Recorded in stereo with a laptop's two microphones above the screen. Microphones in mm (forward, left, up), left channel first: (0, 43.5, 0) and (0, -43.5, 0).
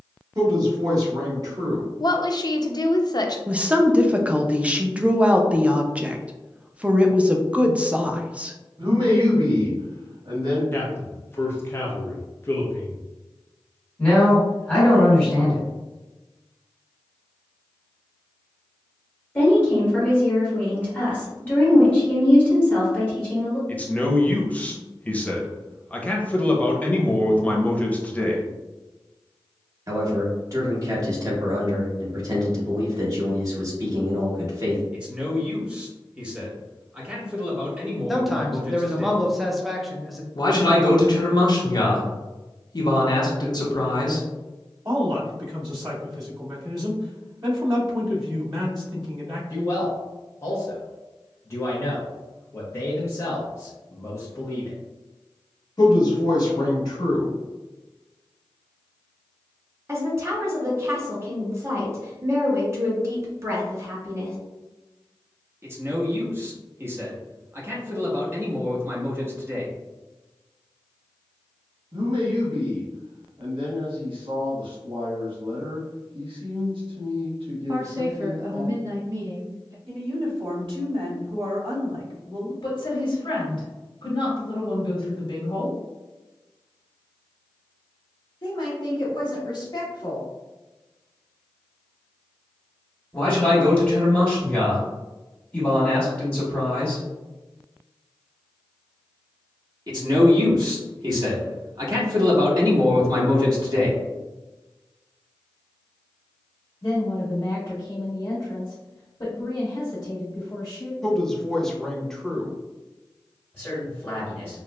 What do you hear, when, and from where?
0.3 s a woman speaking: 40° right (ahead or behind), 1.9 m
2.0 s a woman speaking: 50° left (ahead or behind), 0.6 m
3.5 s a woman speaking: 15° right (ahead or behind), 0.6 m
8.8 s a man speaking: 60° right (ahead or behind), 1.7 m
10.7 s a man speaking: 25° left (ahead or behind), 0.7 m
14.0 s a man speaking: 20° left (ahead or behind), 1.4 m
19.4 s a woman speaking: 20° left (ahead or behind), 1.2 m
23.7 s a man speaking: 15° left (ahead or behind), 0.8 m
29.9 s a man speaking: 35° right (ahead or behind), 1.4 m
34.9 s a man speaking: 15° right (ahead or behind), 1.8 m
38.1 s a man speaking: centre (ahead or behind), 0.5 m
40.4 s a man speaking: 50° left (ahead or behind), 1.0 m
44.9 s a man speaking: 45° right (ahead or behind), 1.9 m
49.5 s a man speaking: 30° left (ahead or behind), 0.7 m
55.8 s a woman speaking: 50° left (ahead or behind), 1.4 m
59.9 s a woman speaking: 30° right (ahead or behind), 1.4 m
65.6 s a man speaking: 25° right (ahead or behind), 1.0 m
71.9 s a man speaking: 70° right (ahead or behind), 1.3 m
77.7 s a woman speaking: 35° right (ahead or behind), 0.6 m
79.8 s a woman speaking: 55° right (ahead or behind), 2.0 m
82.6 s a woman speaking: 55° left (ahead or behind), 1.5 m
88.4 s a woman speaking: 50° left (ahead or behind), 1.2 m
93.1 s a man speaking: 15° left (ahead or behind), 1.6 m
99.9 s a man speaking: 45° right (ahead or behind), 1.6 m
106.8 s a woman speaking: 45° left (ahead or behind), 1.4 m
111.0 s a woman speaking: 5° left (ahead or behind), 0.9 m
113.5 s a man speaking: 25° left (ahead or behind), 1.7 m